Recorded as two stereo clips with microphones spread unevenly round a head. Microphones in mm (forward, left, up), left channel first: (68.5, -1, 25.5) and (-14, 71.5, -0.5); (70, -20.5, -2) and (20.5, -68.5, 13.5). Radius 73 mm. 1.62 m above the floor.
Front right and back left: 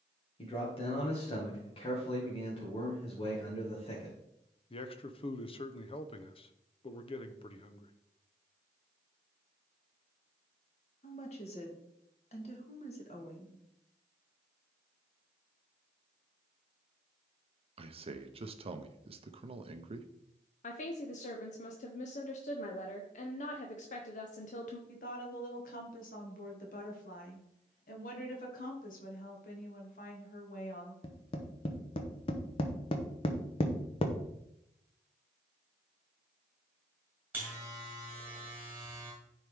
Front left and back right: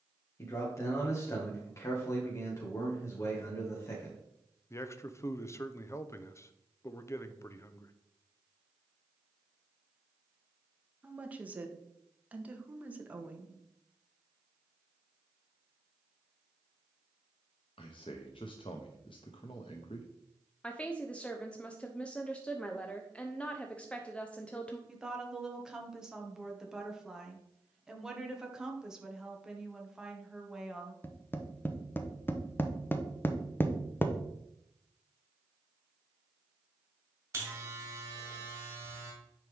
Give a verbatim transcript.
He dropped down on his stomach and carefully began to worm his way under the thicket. The extra food is certainly helping us, but we're getting pretty hungry. How much is it, and to whom is it owing? I say, just tell me, is the colonel angry? I fancy the servants must have misunderstood my letter, and not have expected us until to. He thought of the little compass on board the Butterfly, and wondered if a compass would help anyone find her way on.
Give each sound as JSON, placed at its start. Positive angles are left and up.
{"t": 0.4, "sound": "a man speaking", "azimuth_deg": -5, "distance_m": 1.8}
{"t": 4.7, "sound": "a man speaking", "azimuth_deg": -10, "distance_m": 0.8}
{"t": 11.0, "sound": "a woman speaking", "azimuth_deg": -75, "distance_m": 1.3}
{"t": 17.8, "sound": "a man speaking", "azimuth_deg": 95, "distance_m": 0.7}
{"t": 20.6, "sound": "a woman speaking", "azimuth_deg": -35, "distance_m": 0.8}
{"t": 24.9, "sound": "a woman speaking", "azimuth_deg": -55, "distance_m": 1.5}
{"t": 31.0, "sound": "tapping", "azimuth_deg": -20, "distance_m": 0.9}
{"t": 37.3, "sound": "a buzzer", "azimuth_deg": -135, "distance_m": 1.9}